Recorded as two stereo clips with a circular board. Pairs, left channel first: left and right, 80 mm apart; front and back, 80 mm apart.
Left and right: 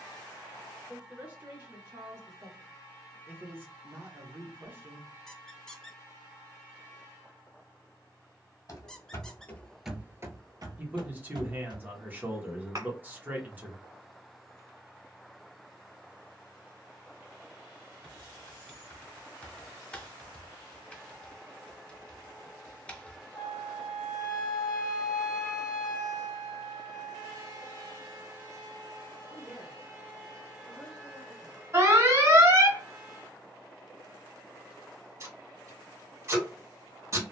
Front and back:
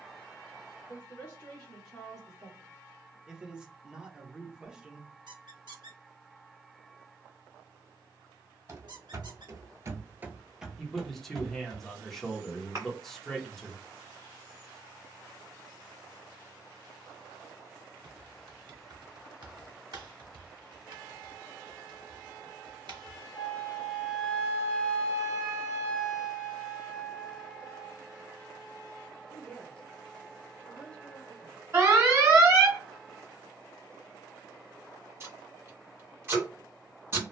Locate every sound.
0.9 s a woman speaking: 15° right, 1.0 m; by 3.2 s 115° right, 1.6 m
3.3 s a man speaking: 110° right, 0.7 m
5.3 s a squeak: 170° left, 0.9 m
8.7 s running footsteps: 130° left, 1.2 m; by 11.8 s 80° right, 1.6 m
10.8 s a man speaking: 85° right, 0.8 m
12.8 s a thud: 135° right, 1.6 m
18.0 s typing on a keyboard: 165° left, 0.9 m
23.4 s a flute: 45° left, 1.1 m
29.3 s a woman speaking: 55° left, 0.8 m
31.7 s an alarm: 130° right, 1.8 m
35.2 s tape being pulled: 130° right, 1.9 m